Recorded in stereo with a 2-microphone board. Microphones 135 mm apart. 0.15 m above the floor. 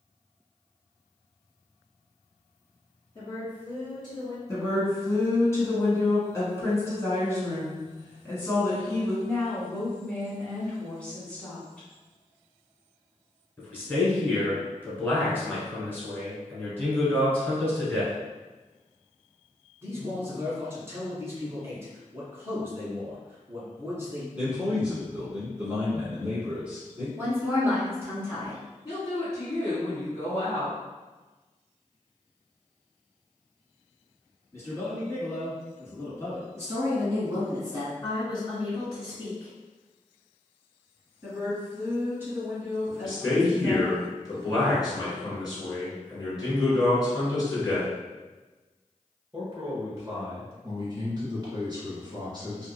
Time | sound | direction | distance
3.1 | a woman speaking | 35° left (ahead or behind) | 1.9 m
4.5 | a woman speaking | 20° left (ahead or behind) | 1.2 m
9.2 | a woman speaking | 10° left (ahead or behind) | 1.1 m
13.6 | a man speaking | 15° left (ahead or behind) | 1.3 m
19.8 | a man speaking | 20° right (ahead or behind) | 1.1 m
24.3 | a man speaking | 10° right (ahead or behind) | 1.4 m
27.2 | a woman speaking | 20° right (ahead or behind) | 1.3 m
28.9 | a woman speaking | 30° left (ahead or behind) | 1.4 m
34.5 | a man speaking | 20° left (ahead or behind) | 2.0 m
36.6 | a woman speaking | 20° right (ahead or behind) | 1.5 m
38.0 | a woman speaking | 35° left (ahead or behind) | 1.9 m
41.2 | a woman speaking | 15° right (ahead or behind) | 1.8 m
42.9 | a man speaking | 30° left (ahead or behind) | 1.9 m
49.3 | a man speaking | 25° right (ahead or behind) | 1.1 m
50.6 | a man speaking | 30° right (ahead or behind) | 1.8 m